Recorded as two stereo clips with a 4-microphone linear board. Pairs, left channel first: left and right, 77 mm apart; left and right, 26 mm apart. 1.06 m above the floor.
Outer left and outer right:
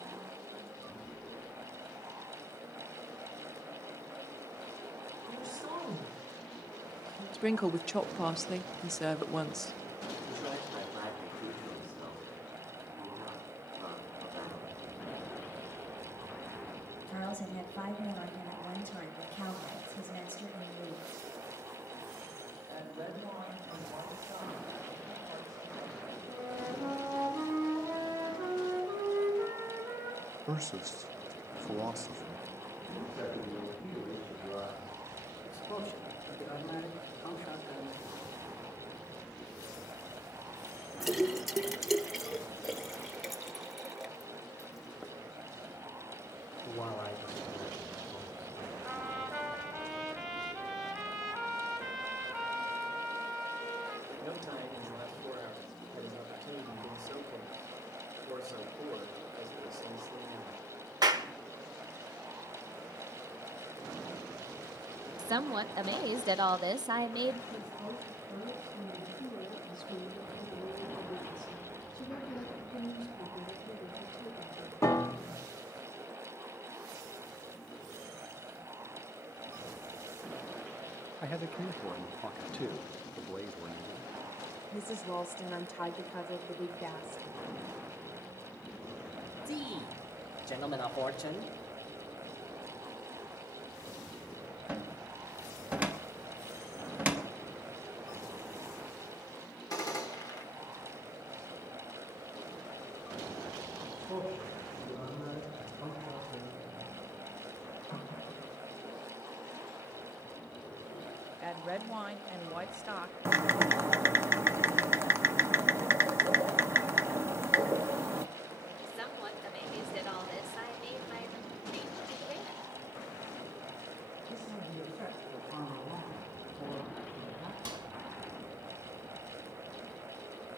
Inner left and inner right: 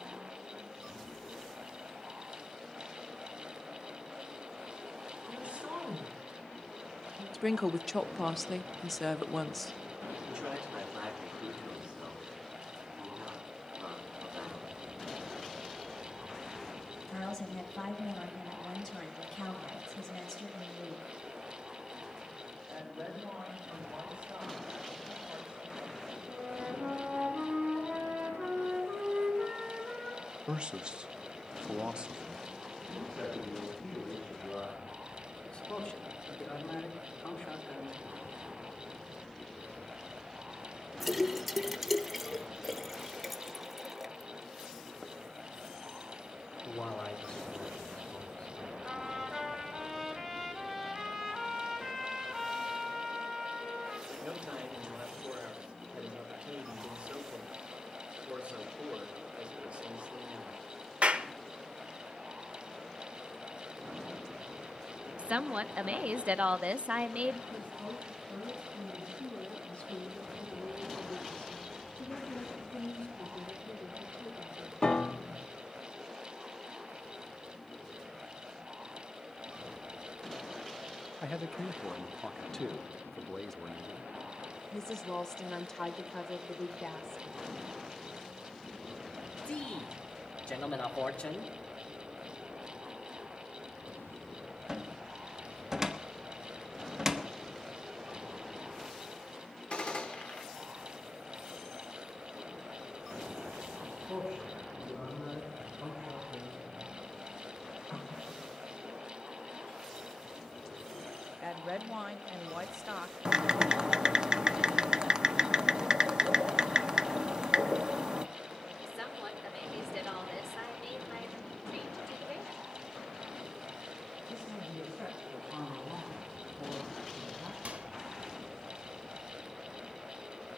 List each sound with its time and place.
5.3 s a woman speaking: 60° right (ahead or behind), 4.5 m
7.3 s a woman speaking: 5° left (ahead or behind), 0.5 m
10.3 s a man speaking: 30° right (ahead or behind), 8.5 m
17.1 s a woman speaking: 25° left (ahead or behind), 6 m
22.7 s a woman speaking: 30° right (ahead or behind), 7 m
26.3 s a flute: 20° right (ahead or behind), 5.5 m
30.5 s a man speaking: 45° right (ahead or behind), 0.8 m
32.9 s a man speaking: 30° left (ahead or behind), 9 m
35.4 s a man speaking: 50° left (ahead or behind), 4 m
41.0 s a splash: 5° right (ahead or behind), 0.8 m
46.6 s a man speaking: 55° left (ahead or behind), 2.5 m
48.8 s a trumpet: 5° right (ahead or behind), 3 m
54.1 s a man speaking: 50° right (ahead or behind), 3.5 m
61.0 s a clap: 65° right (ahead or behind), 1.0 m
65.2 s a woman speaking: 65° right (ahead or behind), 0.5 m
67.5 s a woman speaking: 60° right (ahead or behind), 6.5 m
69.0 s a woman speaking: 80° left, 2.5 m
74.8 s a piano: 45° left (ahead or behind), 0.7 m
81.2 s a man speaking: 15° left (ahead or behind), 0.6 m
84.7 s a woman speaking: 25° left (ahead or behind), 1.3 m
89.5 s a man speaking: 65° left (ahead or behind), 2 m
94.7 s a cupboard door: 20° right (ahead or behind), 1.1 m
99.7 s a gunshot: 55° left (ahead or behind), 2.5 m
103.8 s a man speaking: 15° left (ahead or behind), 7.5 m
107.9 s a running tap: 85° left, 1.1 m
111.4 s a woman speaking: 10° right (ahead or behind), 0.5 m
113.2 s typing on a keyboard: 30° right (ahead or behind), 0.6 m
118.9 s a woman speaking: 10° left (ahead or behind), 3 m
124.3 s a woman speaking: 5° left (ahead or behind), 5 m
127.7 s a microwave: 90° right, 1.1 m